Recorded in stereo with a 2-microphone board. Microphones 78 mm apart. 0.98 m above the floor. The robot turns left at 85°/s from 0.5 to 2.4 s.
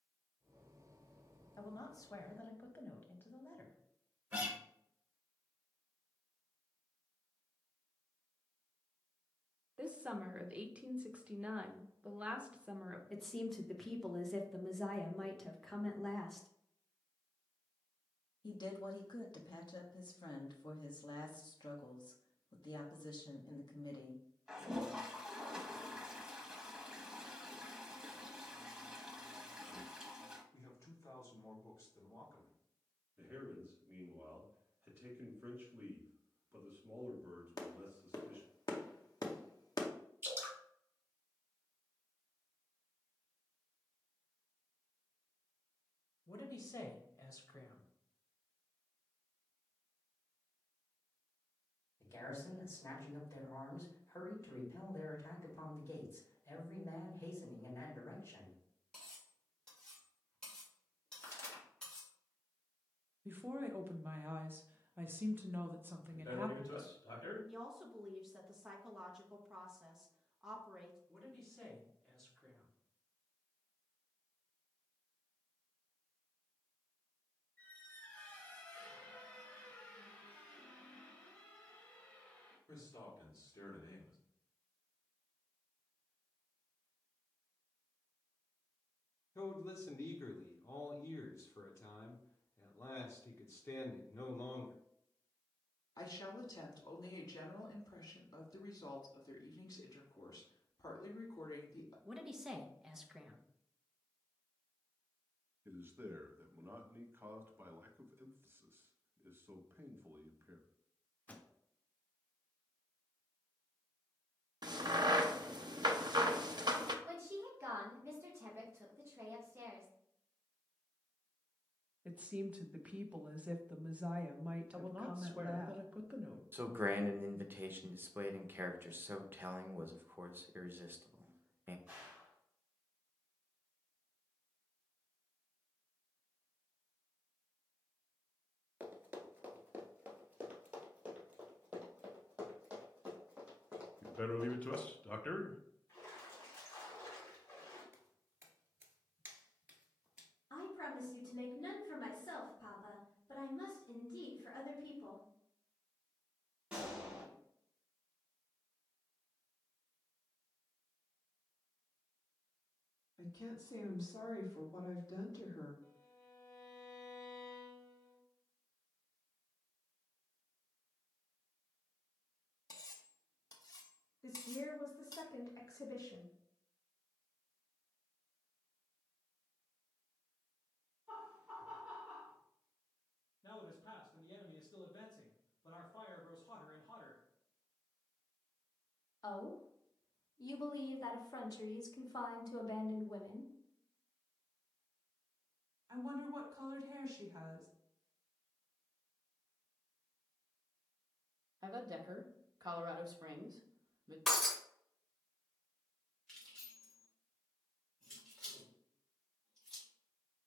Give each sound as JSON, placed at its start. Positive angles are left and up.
{"t": 1.6, "sound": "a woman speaking", "azimuth_deg": 105, "distance_m": 0.9}
{"t": 4.3, "sound": "a guitar", "side_deg": -15, "distance_m": 2.0}
{"t": 9.8, "sound": "a woman speaking", "side_deg": -15, "distance_m": 0.6}
{"t": 13.1, "sound": "a woman speaking", "side_deg": 5, "distance_m": 0.9}
{"t": 18.4, "sound": "a woman speaking", "side_deg": 75, "distance_m": 1.0}
{"t": 24.5, "sound": "a toilet flushing", "side_deg": -10, "distance_m": 0.9}
{"t": 30.5, "sound": "a man speaking", "side_deg": 50, "distance_m": 2.5}
{"t": 33.2, "sound": "a man speaking", "side_deg": -25, "distance_m": 2.5}
{"t": 37.6, "sound": "a clap", "side_deg": 55, "distance_m": 0.8}
{"t": 40.2, "sound": "dripping", "side_deg": -30, "distance_m": 1.7}
{"t": 46.3, "sound": "a man speaking", "side_deg": 50, "distance_m": 1.1}
{"t": 52.0, "sound": "a man speaking", "side_deg": 40, "distance_m": 2.5}
{"t": 58.9, "sound": "cutlery clinking", "side_deg": 10, "distance_m": 2.0}
{"t": 61.2, "sound": "a pop", "side_deg": 40, "distance_m": 2.0}
{"t": 63.2, "sound": "a woman speaking", "side_deg": -25, "distance_m": 0.6}
{"t": 66.1, "sound": "a man speaking", "side_deg": 60, "distance_m": 1.7}
{"t": 67.5, "sound": "a woman speaking", "side_deg": -5, "distance_m": 1.0}
{"t": 71.1, "sound": "a man speaking", "side_deg": 10, "distance_m": 2.5}
{"t": 77.6, "sound": "a squeak", "side_deg": 20, "distance_m": 1.2}
{"t": 82.7, "sound": "a man speaking", "side_deg": 55, "distance_m": 1.8}
{"t": 89.3, "sound": "a man speaking", "side_deg": 40, "distance_m": 0.8}
{"t": 96.0, "sound": "a woman speaking", "side_deg": 65, "distance_m": 1.5}
{"t": 102.0, "sound": "a man speaking", "side_deg": -5, "distance_m": 0.8}
{"t": 105.7, "sound": "a man speaking", "side_deg": -30, "distance_m": 0.8}
{"t": 111.3, "sound": "a pop", "side_deg": 20, "distance_m": 0.5}
{"t": 114.6, "sound": "a crack", "side_deg": -65, "distance_m": 0.5}
{"t": 117.0, "sound": "a woman speaking", "side_deg": -35, "distance_m": 1.1}
{"t": 122.0, "sound": "a woman speaking", "side_deg": -20, "distance_m": 0.7}
{"t": 124.7, "sound": "a woman speaking", "side_deg": -15, "distance_m": 0.6}
{"t": 126.5, "sound": "a man speaking", "side_deg": -30, "distance_m": 0.6}
{"t": 131.9, "sound": "a gunshot", "side_deg": -15, "distance_m": 2.0}
{"t": 138.8, "sound": "running footsteps", "side_deg": -30, "distance_m": 1.0}
{"t": 144.0, "sound": "a man speaking", "side_deg": 20, "distance_m": 0.5}
{"t": 145.9, "sound": "a splash", "side_deg": 40, "distance_m": 2.0}
{"t": 147.9, "sound": "footsteps", "side_deg": -40, "distance_m": 1.2}
{"t": 150.5, "sound": "a woman speaking", "side_deg": 70, "distance_m": 1.6}
{"t": 156.7, "sound": "a gunshot", "side_deg": -15, "distance_m": 2.0}
{"t": 163.2, "sound": "a woman speaking", "side_deg": 55, "distance_m": 1.6}
{"t": 165.8, "sound": "a violin", "side_deg": 30, "distance_m": 2.5}
{"t": 172.7, "sound": "cutlery clinking", "side_deg": 55, "distance_m": 0.7}
{"t": 174.2, "sound": "a woman speaking", "side_deg": 50, "distance_m": 0.8}
{"t": 181.1, "sound": "laughter", "side_deg": -20, "distance_m": 2.5}
{"t": 183.4, "sound": "a man speaking", "side_deg": 65, "distance_m": 1.1}
{"t": 189.2, "sound": "a woman speaking", "side_deg": 60, "distance_m": 0.9}
{"t": 195.9, "sound": "a woman speaking", "side_deg": -55, "distance_m": 1.3}
{"t": 201.6, "sound": "a woman speaking", "side_deg": -60, "distance_m": 0.9}
{"t": 204.3, "sound": "breaking glass", "side_deg": 5, "distance_m": 1.3}
{"t": 206.3, "sound": "keys jangling", "side_deg": 10, "distance_m": 2.5}